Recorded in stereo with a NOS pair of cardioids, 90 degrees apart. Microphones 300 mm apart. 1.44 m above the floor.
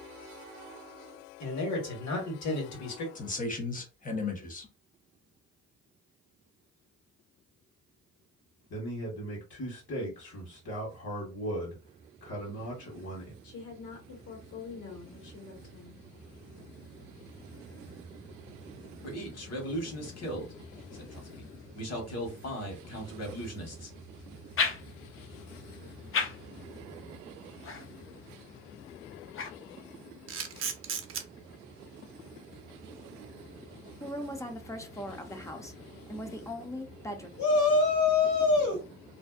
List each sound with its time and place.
1.4 s a man speaking: 65° left, 1.4 m
3.1 s a man speaking: 25° left, 0.9 m
8.7 s a man speaking: 55° left, 1.3 m
13.4 s a woman speaking: 65° left, 1.4 m
19.0 s a man speaking: 55° left, 1.3 m
24.6 s a whoosh: 45° left, 0.6 m
30.3 s a camera shutter: 45° right, 0.6 m
34.0 s a woman speaking: 10° left, 0.5 m
37.4 s a shout: 70° left, 1.5 m